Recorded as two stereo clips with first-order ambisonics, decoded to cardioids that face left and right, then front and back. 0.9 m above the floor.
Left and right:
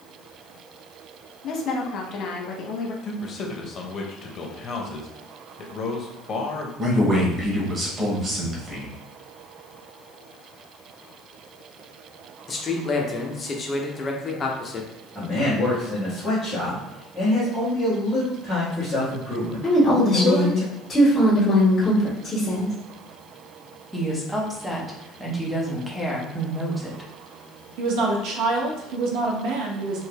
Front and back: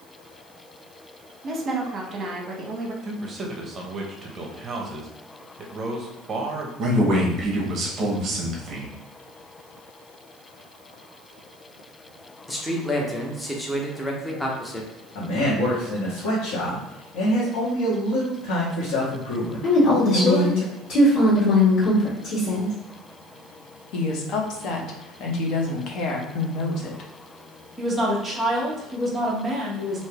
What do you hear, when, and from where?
1.4 s a woman speaking: 125° left, 0.7 m
3.0 s a man speaking: 130° left, 0.7 m
6.8 s a man speaking: 145° right, 1.0 m
12.5 s a man speaking: 70° left, 0.6 m
15.2 s a man speaking: straight ahead, 1.2 m
19.6 s a woman speaking: 15° left, 1.8 m
23.9 s a woman speaking: 10° right, 0.8 m
27.8 s a woman speaking: 95° right, 0.8 m